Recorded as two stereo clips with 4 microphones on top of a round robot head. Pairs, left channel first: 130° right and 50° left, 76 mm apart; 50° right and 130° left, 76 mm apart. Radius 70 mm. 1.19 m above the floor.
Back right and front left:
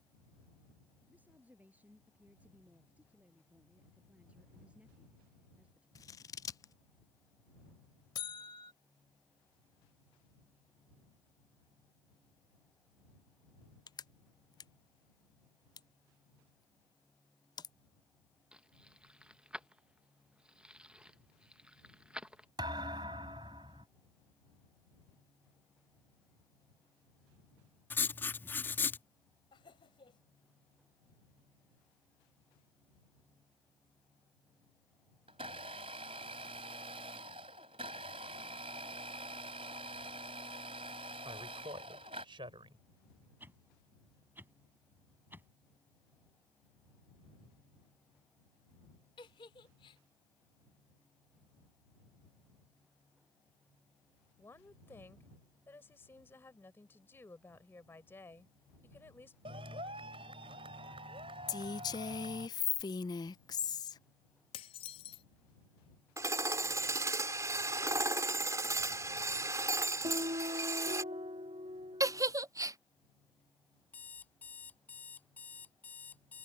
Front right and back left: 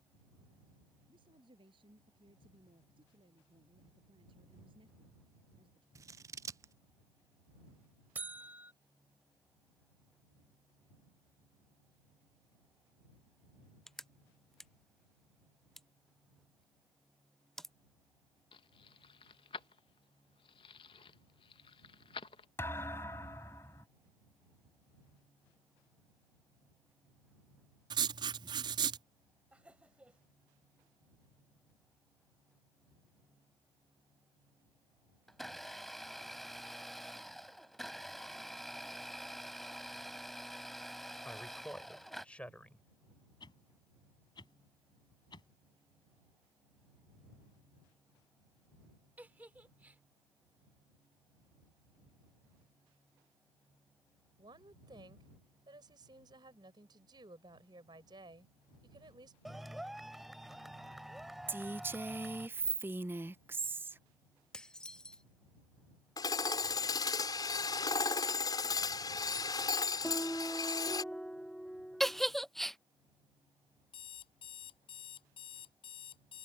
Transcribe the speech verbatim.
This observation appeared to be more particularly pointed at the planter and his nephew, as the I recoiled, shuddering. One would think that as he seems to have nothing to do about here by day, he could at least... D J Phoenix.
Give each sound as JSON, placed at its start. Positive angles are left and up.
{"t": 1.1, "sound": "a woman speaking", "azimuth_deg": 115}
{"t": 6.0, "sound": "scissors", "azimuth_deg": 180}
{"t": 8.2, "sound": "a buzzer", "azimuth_deg": -165}
{"t": 13.9, "sound": "crushing", "azimuth_deg": -135}
{"t": 18.5, "sound": "keys jangling", "azimuth_deg": -30}
{"t": 22.6, "sound": "a thud", "azimuth_deg": 10}
{"t": 27.9, "sound": "writing", "azimuth_deg": 160}
{"t": 29.5, "sound": "laughter", "azimuth_deg": -155}
{"t": 35.3, "sound": "a blender", "azimuth_deg": 40}
{"t": 41.2, "sound": "a man speaking", "azimuth_deg": 25}
{"t": 43.4, "sound": "a whoosh", "azimuth_deg": -20}
{"t": 49.2, "sound": "a giggle", "azimuth_deg": -160}
{"t": 54.4, "sound": "a woman speaking", "azimuth_deg": 165}
{"t": 59.5, "sound": "a clap", "azimuth_deg": 45}
{"t": 61.5, "sound": "a woman speaking", "azimuth_deg": -165}
{"t": 64.5, "sound": "dishes clattering", "azimuth_deg": -130}
{"t": 66.2, "sound": "hammering", "azimuth_deg": -5}
{"t": 70.0, "sound": "a piano", "azimuth_deg": 35}
{"t": 72.0, "sound": "a giggle", "azimuth_deg": 35}
{"t": 73.9, "sound": "an alarm clock", "azimuth_deg": -60}